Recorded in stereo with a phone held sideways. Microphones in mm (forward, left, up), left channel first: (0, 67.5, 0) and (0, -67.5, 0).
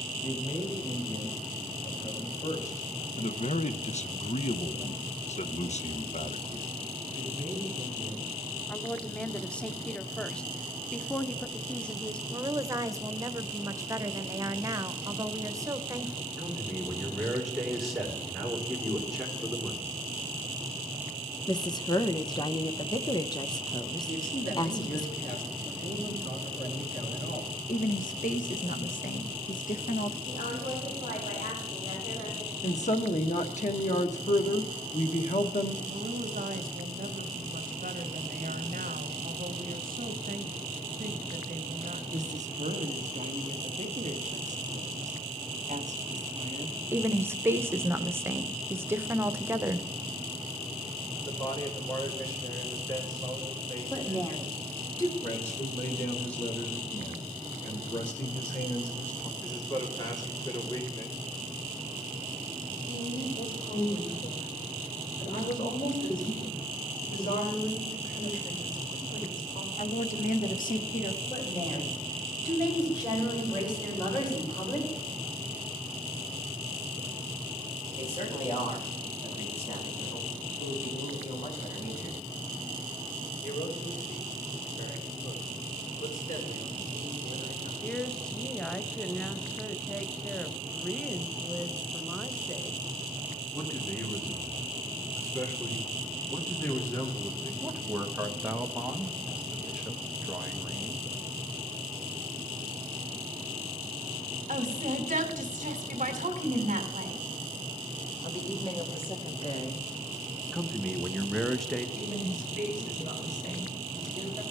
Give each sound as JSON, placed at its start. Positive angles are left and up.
{"t": 0.2, "sound": "a man speaking", "side_deg": 50, "distance_m": 2.0}
{"t": 3.2, "sound": "a man speaking", "side_deg": 50, "distance_m": 0.6}
{"t": 7.1, "sound": "a man speaking", "side_deg": 0, "distance_m": 3.5}
{"t": 8.7, "sound": "a woman speaking", "side_deg": 5, "distance_m": 0.6}
{"t": 12.3, "sound": "a woman speaking", "side_deg": -20, "distance_m": 0.8}
{"t": 16.4, "sound": "a man speaking", "side_deg": 0, "distance_m": 3.0}
{"t": 21.5, "sound": "a woman speaking", "side_deg": 30, "distance_m": 0.7}
{"t": 24.1, "sound": "a man speaking", "side_deg": 75, "distance_m": 3.0}
{"t": 27.7, "sound": "a woman speaking", "side_deg": 65, "distance_m": 0.8}
{"t": 30.2, "sound": "a woman speaking", "side_deg": 50, "distance_m": 5.5}
{"t": 32.6, "sound": "a woman speaking", "side_deg": 55, "distance_m": 1.0}
{"t": 35.9, "sound": "a woman speaking", "side_deg": -75, "distance_m": 1.4}
{"t": 42.1, "sound": "a woman speaking", "side_deg": -55, "distance_m": 1.3}
{"t": 46.9, "sound": "a woman speaking", "side_deg": -15, "distance_m": 0.6}
{"t": 51.2, "sound": "a man speaking", "side_deg": 25, "distance_m": 3.5}
{"t": 53.9, "sound": "a woman speaking", "side_deg": 25, "distance_m": 3.0}
{"t": 55.2, "sound": "a man speaking", "side_deg": 50, "distance_m": 1.6}
{"t": 59.4, "sound": "a man speaking", "side_deg": 25, "distance_m": 3.5}
{"t": 62.9, "sound": "a woman speaking", "side_deg": 80, "distance_m": 5.0}
{"t": 69.8, "sound": "a woman speaking", "side_deg": 65, "distance_m": 1.2}
{"t": 71.3, "sound": "a woman speaking", "side_deg": 30, "distance_m": 5.5}
{"t": 78.0, "sound": "a man speaking", "side_deg": 50, "distance_m": 5.0}
{"t": 83.4, "sound": "a man speaking", "side_deg": 75, "distance_m": 4.0}
{"t": 87.8, "sound": "a woman speaking", "side_deg": 5, "distance_m": 0.8}
{"t": 93.5, "sound": "a man speaking", "side_deg": 15, "distance_m": 2.5}
{"t": 97.6, "sound": "a man speaking", "side_deg": -10, "distance_m": 1.3}
{"t": 104.5, "sound": "a woman speaking", "side_deg": -55, "distance_m": 2.0}
{"t": 108.2, "sound": "a woman speaking", "side_deg": 40, "distance_m": 2.0}
{"t": 110.5, "sound": "a man speaking", "side_deg": 0, "distance_m": 0.9}
{"t": 112.0, "sound": "a woman speaking", "side_deg": 55, "distance_m": 6.0}